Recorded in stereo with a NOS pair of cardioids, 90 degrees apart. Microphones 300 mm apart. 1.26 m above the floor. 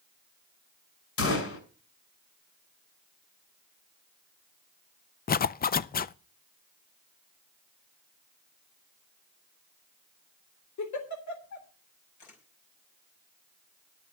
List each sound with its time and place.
1.2 s a gunshot: 50° left, 5 m
5.3 s a zipper: 30° left, 0.5 m
10.8 s a giggle: 65° left, 3.5 m
12.2 s a camera shutter: 70° left, 6 m